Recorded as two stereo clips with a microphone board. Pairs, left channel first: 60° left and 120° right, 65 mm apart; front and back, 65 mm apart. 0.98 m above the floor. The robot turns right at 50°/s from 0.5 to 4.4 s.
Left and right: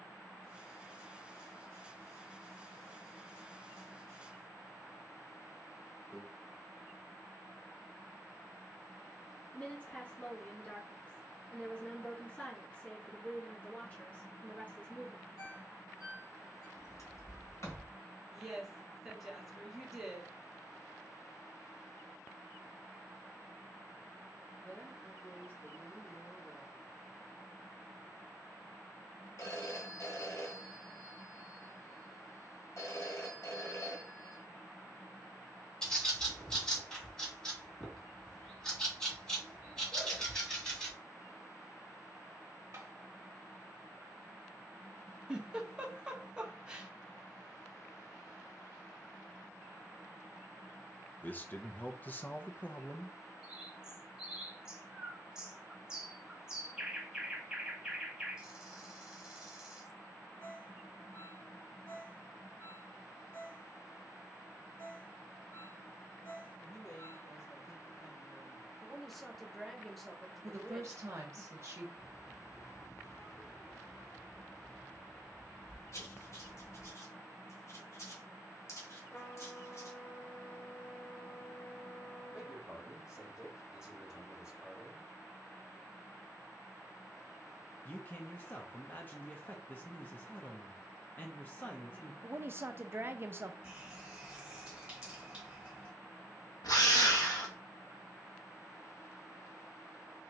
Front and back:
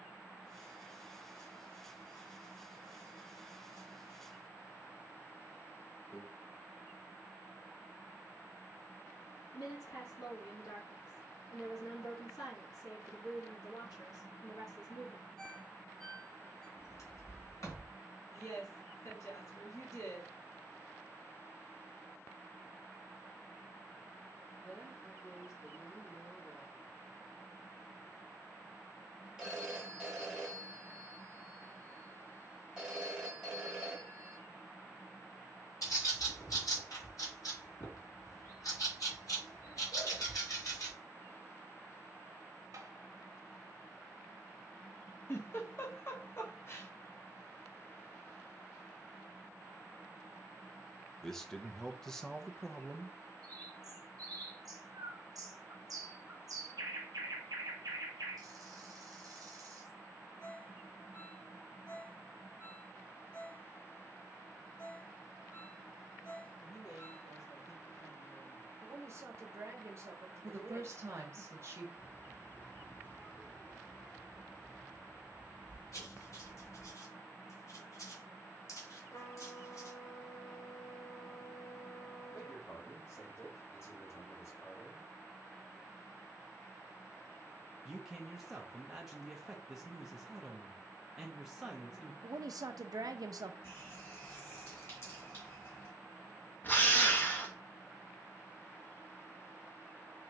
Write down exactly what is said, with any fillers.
Minutes passed slowly in the darkness, and there was an unbroken silence save for the breathing of the watchers and the restless movement. Yes, said Jasper, you did. Then echoes the many more well. This didn't help to solve the problem. To drag himself up to for the, the first time since she beg your pardon, said Dick, answering the tug of his collar. You can yourself imagine the effect this news has had on you, and your silence in when he sought to drag himself.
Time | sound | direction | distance
6.1 | a microwave | 50° right | 2.5 m
9.5 | a woman speaking | 5° right | 1.9 m
15.4 | a ringtone | 85° left | 1.6 m
16.8 | a sliding door | 25° left | 1.3 m
18.3 | a woman speaking | 35° right | 1.9 m
24.6 | a woman speaking | 5° left | 1.6 m
29.4 | a phone ringing | 100° left | 1.3 m
35.8 | a bird | 20° right | 1.9 m
42.7 | tapping | 160° right | 0.9 m
45.3 | a giggle | 45° right | 0.8 m
51.2 | a man speaking | 80° left | 0.6 m
53.4 | a bird | 160° left | 1.0 m
60.4 | a ringtone | 15° left | 1.8 m
66.6 | a man speaking | 25° left | 1.4 m
68.8 | a woman speaking | 145° left | 1.0 m
70.4 | a woman speaking | 150° right | 1.0 m
72.0 | a child speaking | 65° left | 1.3 m
75.9 | writing | 25° left | 1.3 m
79.1 | a trumpet | straight ahead | 2.5 m
82.3 | a man speaking | 40° right | 2 m
87.8 | a man speaking | 100° left | 0.8 m
92.2 | a woman speaking | 175° right | 0.5 m
93.6 | a running tap | 45° right | 2 m
96.6 | a drill | 60° left | 1.2 m